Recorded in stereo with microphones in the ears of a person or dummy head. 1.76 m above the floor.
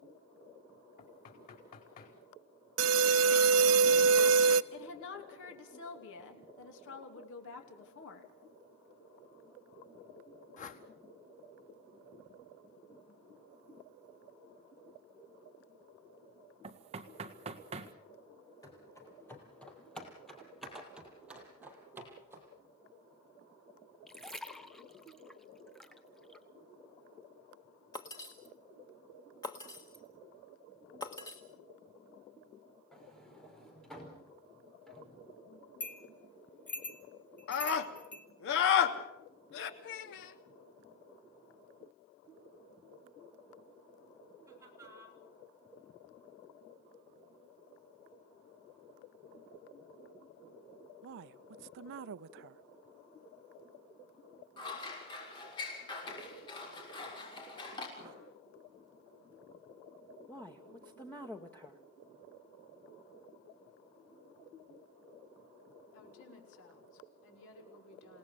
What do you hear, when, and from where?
1.0 s knocking: 50° left (ahead or behind), 4.5 m
2.8 s an alarm: 75° right (ahead or behind), 0.8 m
4.7 s a woman speaking: 80° left, 3 m
10.6 s a whoosh: 40° left (ahead or behind), 1.5 m
16.6 s knocking: 35° right (ahead or behind), 1.7 m
18.6 s running footsteps: 20° left (ahead or behind), 2.5 m; by 22.5 s 15° right (ahead or behind), 4 m
24.1 s a splash: 5° left (ahead or behind), 1.2 m
27.9 s breaking glass: 15° left (ahead or behind), 1.2 m
32.9 s a sliding door: 5° left (ahead or behind), 5 m
35.8 s a bell: 10° left (ahead or behind), 1.3 m
37.5 s a scream: 70° left (ahead or behind), 2.5 m
39.8 s a child speaking: 55° left (ahead or behind), 1.4 m
44.5 s laughter: 15° right (ahead or behind), 4.5 m
51.0 s a woman speaking: 70° right (ahead or behind), 0.6 m
54.6 s scissors: 30° left (ahead or behind), 6 m
58.0 s a thud: 20° right (ahead or behind), 5 m
60.3 s a woman speaking: 10° left (ahead or behind), 0.8 m
65.9 s a woman speaking: 80° left, 5.5 m